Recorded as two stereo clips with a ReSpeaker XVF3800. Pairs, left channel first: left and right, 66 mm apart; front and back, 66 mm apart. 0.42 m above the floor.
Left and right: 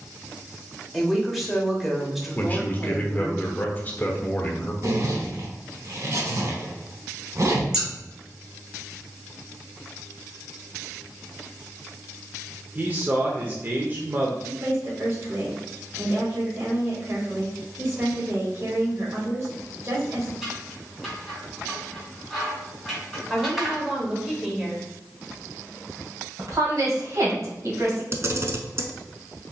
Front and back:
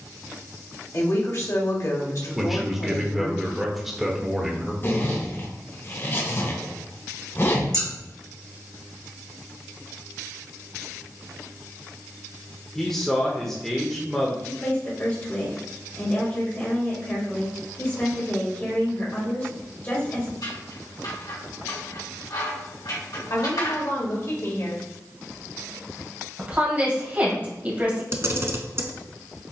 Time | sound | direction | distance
0.9 | a woman speaking | 5° right | 1.3 m
2.4 | a man speaking | 100° left | 0.8 m
4.8 | a zipper | 55° right | 1.3 m
7.7 | scissors | 10° right | 2.5 m
12.8 | a man speaking | 80° right | 0.8 m
14.4 | a woman speaking | 55° right | 1.9 m
20.4 | scissors | 5° right | 2 m
23.3 | a woman speaking | 10° right | 1.6 m
26.4 | a woman speaking | 115° right | 1.9 m
28.1 | a camera shutter | 130° right | 0.6 m